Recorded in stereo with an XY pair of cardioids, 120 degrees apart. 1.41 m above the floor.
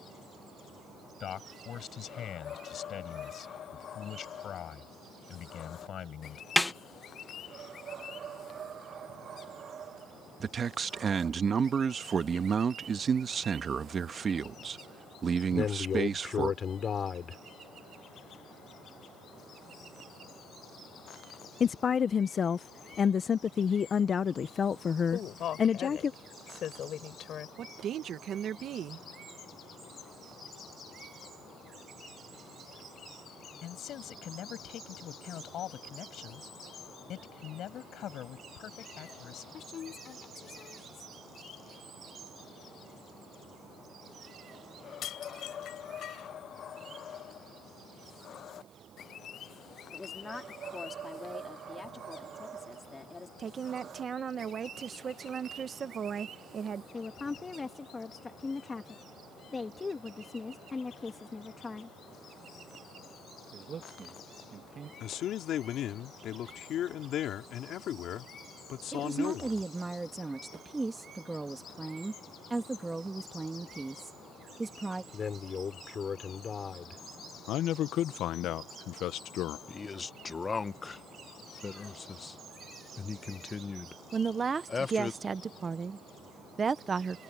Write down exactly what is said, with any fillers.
Doc forced his hand to steadiness with a foolish cry and began climbing into The text and numbers for the amount is in the center of their fields, leaving then space the old Puritan for... died. In spite of himself and the sympathy he undoubtedly felt for her, Ooh, an ejaculation, says the leading tourist. What danger can there be? And since it can never take into account all the connections, it can never cover with perfect accuracy. Questions and exercises. It is not, of course, by way of theatrical antithesis that it is taking that town on their way to Switzerland through Savoy. It had they were promptly arrested for obstructing the traffic. They too were dismissed, and their cases never tried. As soon as they went in, they looked here and there and everywhere, but saw no one. It was not that he admired so much the piece the girl was playing, as the girl who was playing the piece. His pride. Then the old Puritan died. I never could find out, confessed Durham. He is drunk, said Ursus, and he continued. When the last After guest had departed, Beth got her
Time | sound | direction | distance
1.2 | a man speaking | 50° left | ?
6.6 | a snare drum | 5° left | ?
10.4 | a man speaking | 40° right | ?
15.5 | a man speaking | 40° left | ?
21.6 | a woman speaking | 35° left | ?
25.1 | a woman speaking | 55° left | ?
27.6 | a woman speaking | 55° right | ?
33.6 | a man speaking | 60° left | ?
39.5 | a woman speaking | 50° left | ?
45.0 | dishes clattering | 60° left | ?
49.9 | a woman speaking | 20° left | ?
53.4 | a woman speaking | 40° right | ?
56.9 | a woman speaking | 20° left | ?
63.5 | a man speaking | 40° right | ?
65.0 | a man speaking | 60° left | ?
68.9 | a woman speaking | 20° right | ?
75.1 | a man speaking | 35° left | ?
77.5 | a man speaking | 70° left | ?
79.7 | a man speaking | 25° left | ?
84.1 | a woman speaking | 30° right | ?